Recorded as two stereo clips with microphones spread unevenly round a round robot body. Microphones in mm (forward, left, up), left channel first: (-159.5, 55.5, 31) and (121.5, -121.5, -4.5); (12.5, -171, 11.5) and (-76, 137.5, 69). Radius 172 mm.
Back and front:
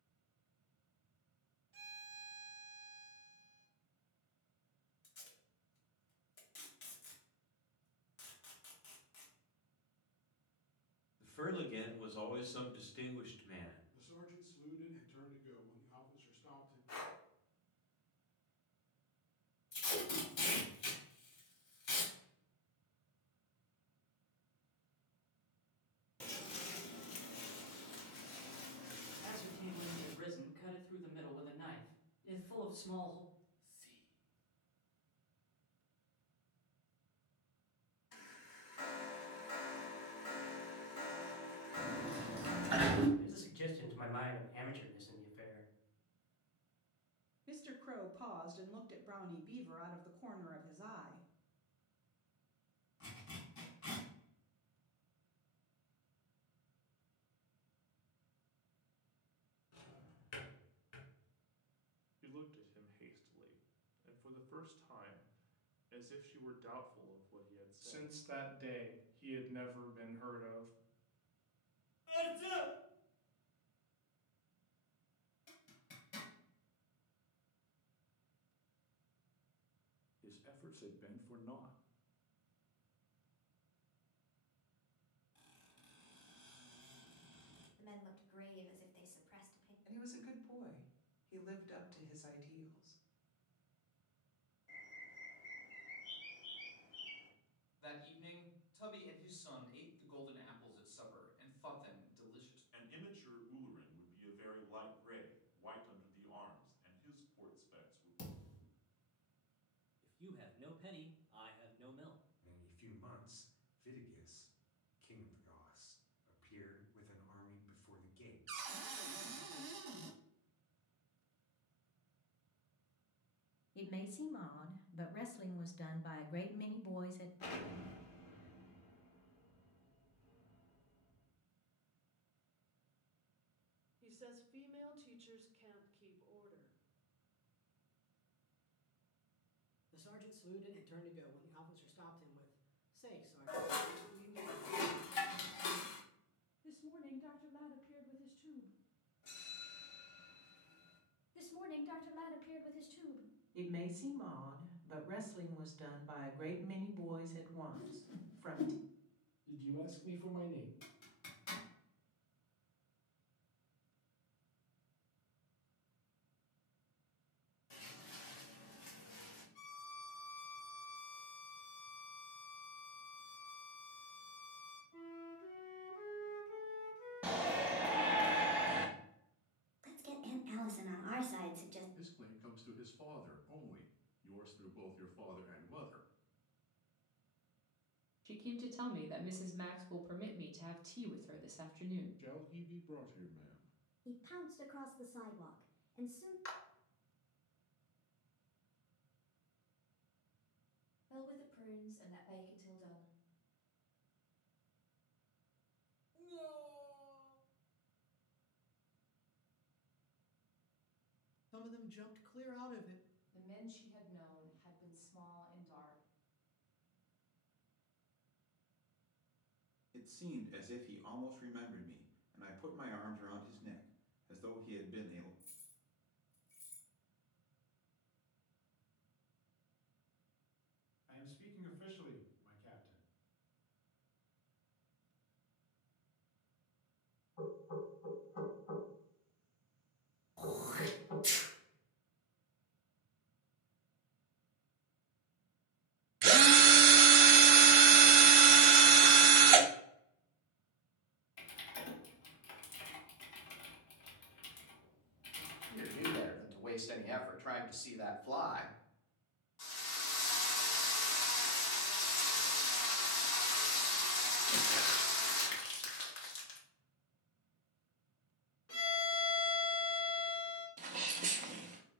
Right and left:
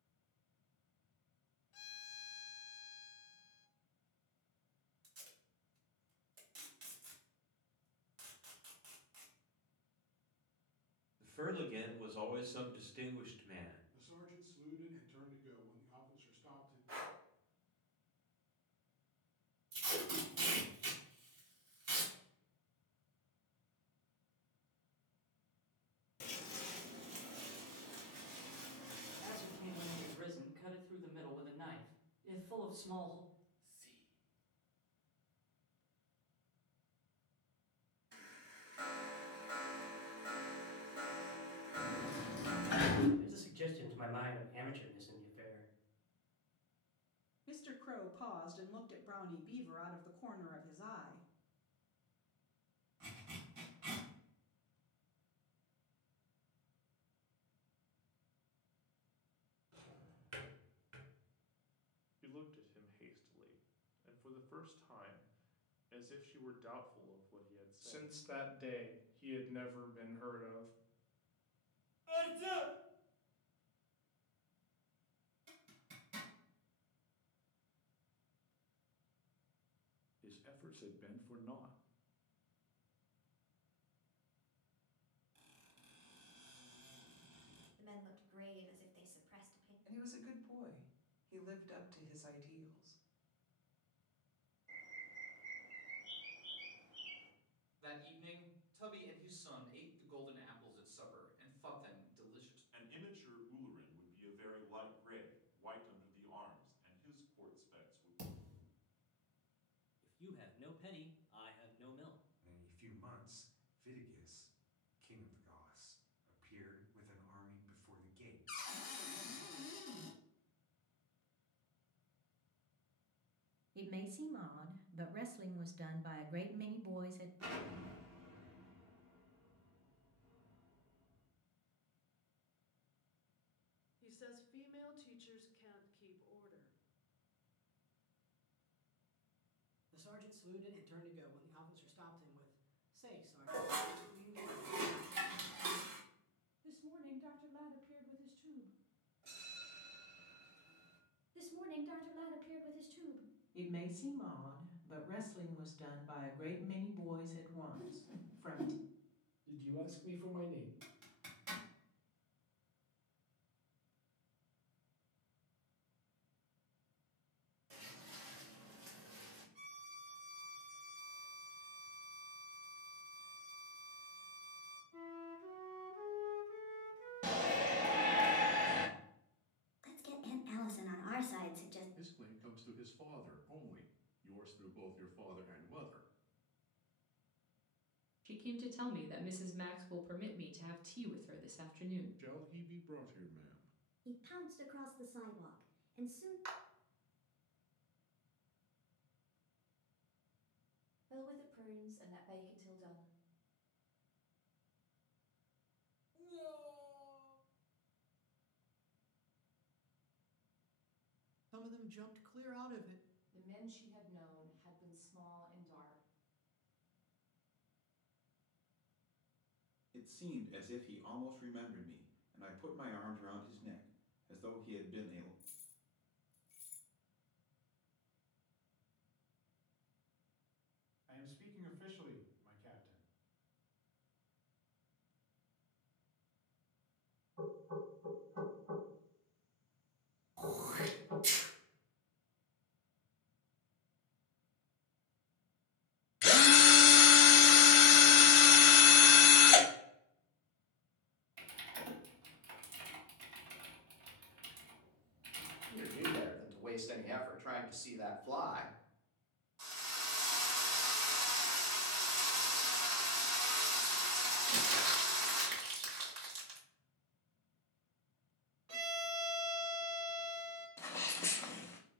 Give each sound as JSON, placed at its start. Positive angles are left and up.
{"t": 1.7, "sound": "a violin", "azimuth_deg": -95, "distance_m": 0.9}
{"t": 5.0, "sound": "tape being pulled", "azimuth_deg": 115, "distance_m": 1.5}
{"t": 11.2, "sound": "a man speaking", "azimuth_deg": 160, "distance_m": 1.1}
{"t": 13.9, "sound": "a man speaking", "azimuth_deg": 145, "distance_m": 1.2}
{"t": 16.9, "sound": "breathing", "azimuth_deg": 150, "distance_m": 1.1}
{"t": 19.7, "sound": "tape being pulled", "azimuth_deg": 130, "distance_m": 1.8}
{"t": 26.2, "sound": "footsteps", "azimuth_deg": -135, "distance_m": 0.7}
{"t": 29.1, "sound": "a man speaking", "azimuth_deg": 135, "distance_m": 2.0}
{"t": 33.3, "sound": "whispering", "azimuth_deg": 155, "distance_m": 2.0}
{"t": 38.1, "sound": "a chime", "azimuth_deg": 165, "distance_m": 1.4}
{"t": 41.8, "sound": "a sliding door", "azimuth_deg": -90, "distance_m": 1.1}
{"t": 43.2, "sound": "a man speaking", "azimuth_deg": 155, "distance_m": 2.0}
{"t": 47.5, "sound": "a woman speaking", "azimuth_deg": -75, "distance_m": 0.7}
{"t": 53.0, "sound": "a zipper", "azimuth_deg": 125, "distance_m": 2.5}
{"t": 59.7, "sound": "a drawer", "azimuth_deg": 145, "distance_m": 1.7}
{"t": 62.2, "sound": "a man speaking", "azimuth_deg": 10, "distance_m": 0.7}
{"t": 67.8, "sound": "a man speaking", "azimuth_deg": 5, "distance_m": 1.0}
{"t": 72.1, "sound": "a scream", "azimuth_deg": 155, "distance_m": 2.0}
{"t": 75.5, "sound": "a zipper", "azimuth_deg": 140, "distance_m": 2.5}
{"t": 80.2, "sound": "a man speaking", "azimuth_deg": -125, "distance_m": 0.6}
{"t": 85.3, "sound": "a squeak", "azimuth_deg": 70, "distance_m": 1.0}
{"t": 87.8, "sound": "a woman speaking", "azimuth_deg": 155, "distance_m": 1.9}
{"t": 89.8, "sound": "a woman speaking", "azimuth_deg": 125, "distance_m": 1.8}
{"t": 94.7, "sound": "a bird", "azimuth_deg": 145, "distance_m": 2.0}
{"t": 97.8, "sound": "a man speaking", "azimuth_deg": 135, "distance_m": 2.0}
{"t": 102.7, "sound": "a man speaking", "azimuth_deg": 140, "distance_m": 2.0}
{"t": 108.2, "sound": "a thud", "azimuth_deg": 110, "distance_m": 1.7}
{"t": 110.0, "sound": "a man speaking", "azimuth_deg": -75, "distance_m": 0.6}
{"t": 112.4, "sound": "a man speaking", "azimuth_deg": 120, "distance_m": 1.6}
{"t": 118.5, "sound": "a cupboard door", "azimuth_deg": -15, "distance_m": 0.9}
{"t": 123.8, "sound": "a woman speaking", "azimuth_deg": 145, "distance_m": 0.6}
{"t": 127.4, "sound": "an explosion", "azimuth_deg": 145, "distance_m": 1.2}
{"t": 134.0, "sound": "a woman speaking", "azimuth_deg": -90, "distance_m": 0.8}
{"t": 139.9, "sound": "a man speaking", "azimuth_deg": 120, "distance_m": 1.1}
{"t": 143.5, "sound": "dishes clattering", "azimuth_deg": 135, "distance_m": 0.8}
{"t": 146.6, "sound": "a woman speaking", "azimuth_deg": 85, "distance_m": 0.8}
{"t": 149.2, "sound": "a bell", "azimuth_deg": 105, "distance_m": 1.4}
{"t": 151.3, "sound": "a woman speaking", "azimuth_deg": 160, "distance_m": 1.7}
{"t": 153.5, "sound": "a woman speaking", "azimuth_deg": 0, "distance_m": 1.1}
{"t": 157.7, "sound": "a whoosh", "azimuth_deg": 180, "distance_m": 0.6}
{"t": 159.5, "sound": "a man speaking", "azimuth_deg": 135, "distance_m": 1.7}
{"t": 160.8, "sound": "a zipper", "azimuth_deg": 115, "distance_m": 1.6}
{"t": 167.7, "sound": "footsteps", "azimuth_deg": 120, "distance_m": 2.0}
{"t": 169.6, "sound": "a violin", "azimuth_deg": 135, "distance_m": 0.8}
{"t": 174.9, "sound": "a flute", "azimuth_deg": 145, "distance_m": 2.5}
{"t": 177.2, "sound": "a shout", "azimuth_deg": 40, "distance_m": 0.6}
{"t": 179.8, "sound": "a woman speaking", "azimuth_deg": -80, "distance_m": 1.0}
{"t": 181.9, "sound": "a man speaking", "azimuth_deg": 135, "distance_m": 2.5}
{"t": 188.2, "sound": "a woman speaking", "azimuth_deg": 40, "distance_m": 0.7}
{"t": 192.2, "sound": "a man speaking", "azimuth_deg": 85, "distance_m": 0.5}
{"t": 194.1, "sound": "a woman speaking", "azimuth_deg": 65, "distance_m": 0.5}
{"t": 196.4, "sound": "a clap", "azimuth_deg": 120, "distance_m": 0.9}
{"t": 201.1, "sound": "a woman speaking", "azimuth_deg": 135, "distance_m": 1.2}
{"t": 206.2, "sound": "a man speaking", "azimuth_deg": -105, "distance_m": 1.0}
{"t": 211.5, "sound": "a man speaking", "azimuth_deg": 95, "distance_m": 0.6}
{"t": 213.3, "sound": "a woman speaking", "azimuth_deg": 165, "distance_m": 1.8}
{"t": 219.9, "sound": "a man speaking", "azimuth_deg": 30, "distance_m": 0.8}
{"t": 225.4, "sound": "keys jangling", "azimuth_deg": -125, "distance_m": 0.5}
{"t": 231.1, "sound": "a man speaking", "azimuth_deg": 110, "distance_m": 1.7}
{"t": 237.4, "sound": "knocking", "azimuth_deg": 150, "distance_m": 2.5}
{"t": 240.4, "sound": "throat clearing", "azimuth_deg": 70, "distance_m": 0.9}
{"t": 246.2, "sound": "a drill", "azimuth_deg": -50, "distance_m": 0.7}
{"t": 251.4, "sound": "typing on a keyboard", "azimuth_deg": 115, "distance_m": 1.2}
{"t": 255.7, "sound": "a man speaking", "azimuth_deg": 130, "distance_m": 1.8}
{"t": 259.6, "sound": "a drill", "azimuth_deg": 125, "distance_m": 2.0}
{"t": 264.5, "sound": "crumpling", "azimuth_deg": 130, "distance_m": 1.2}
{"t": 268.7, "sound": "a violin", "azimuth_deg": 95, "distance_m": 1.1}
{"t": 270.8, "sound": "a sneeze", "azimuth_deg": -25, "distance_m": 0.5}